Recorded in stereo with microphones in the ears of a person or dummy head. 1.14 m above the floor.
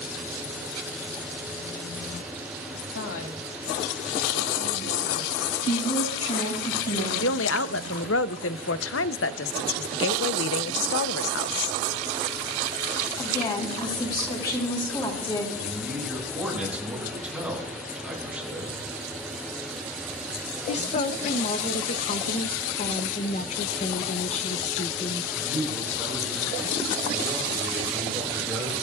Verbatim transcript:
The only outlet from the road within four times that distance was the gateway leading into Stolliver's house. Again, a subscription was collected. You use your coordinates in order to tell, Piper said. They spoke and Margaret with the confidence of calm and natural pain when she was speaking.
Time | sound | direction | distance
2.7 | a woman speaking | 85° left | 1.9 m
5.6 | a woman speaking | 50° left (ahead or behind) | 6.5 m
7.2 | a woman speaking | 70° left (ahead or behind) | 0.6 m
13.2 | a woman speaking | 30° left (ahead or behind) | 4 m
15.6 | a man speaking | 10° right (ahead or behind) | 5 m
20.7 | a woman speaking | 40° left (ahead or behind) | 0.6 m
25.4 | a man speaking | 15° right (ahead or behind) | 3.5 m